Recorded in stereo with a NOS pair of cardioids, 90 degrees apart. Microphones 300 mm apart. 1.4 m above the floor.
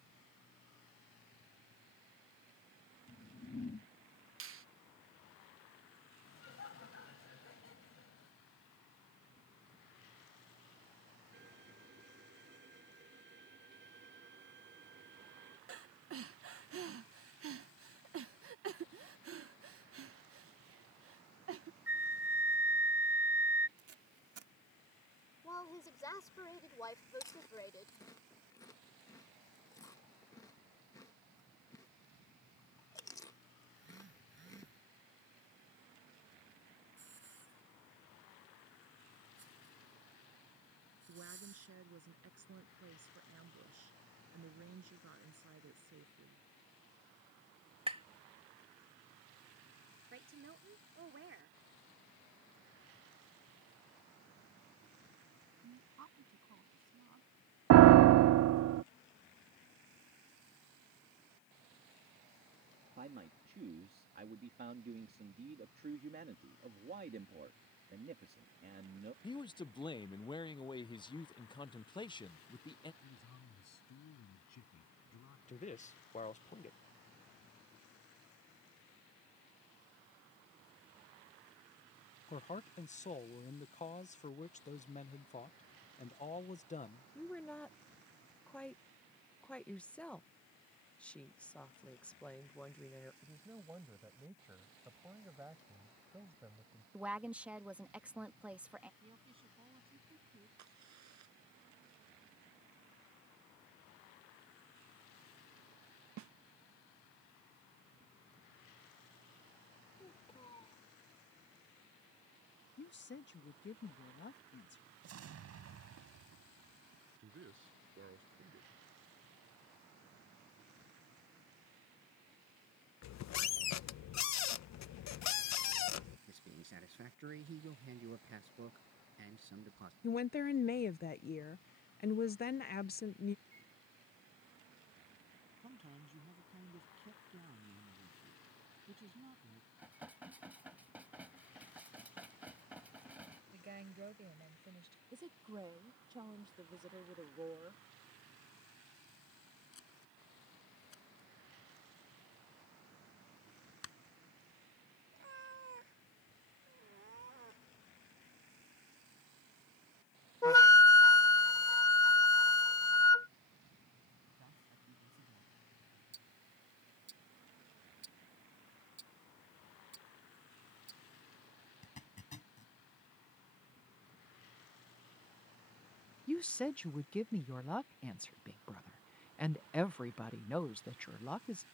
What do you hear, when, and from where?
3.1 s a whoosh: 25° left
4.4 s a finger snap: 45° right
6.3 s laughter: 45° left
11.3 s a violin: 35° right
15.7 s breathing: 45° right
21.9 s a flute: 5° right
23.8 s tape being pulled: 55° right
25.4 s a woman speaking: 10° left
27.2 s chewing: 10° left
33.7 s a phone buzzing: 40° right
37.0 s a hiss: 40° right
41.1 s a woman speaking: 50° right
47.9 s tapping: 20° right
50.1 s a woman speaking: 40° right
55.6 s a woman speaking: 60° right
57.7 s a piano: 60° right
63.0 s a man speaking: 30° right
69.2 s a man speaking: 15° left
73.0 s a man speaking: 60° left
75.5 s a man speaking: 25° left
82.3 s a man speaking: 25° left
87.2 s a woman speaking: 5° left
93.2 s a man speaking: 10° right
96.9 s a woman speaking: 5° right
99.0 s a woman speaking: 20° right
100.6 s a crack: 65° right
106.2 s a snare drum: 70° right
110.0 s a child speaking: 20° left
112.8 s a woman speaking: 35° left
115.0 s an explosion: 55° right
117.2 s a man speaking: 40° right
123.0 s a squeak: 65° left
126.3 s a man speaking: 40° right
130.0 s a woman speaking: 30° left
133.4 s a microwave: 25° right
135.6 s a man speaking: 20° right
139.8 s dishes clattering: 5° right
143.5 s a woman speaking: 30° right
145.1 s a woman speaking: 15° right
149.7 s tape being pulled: 45° left
155.1 s a cat meowing: 40° right
160.4 s a flute: 10° left
164.4 s a man speaking: 60° right
166.1 s ticking: 35° right
171.8 s a zipper: 25° left
176.3 s a woman speaking: 5° left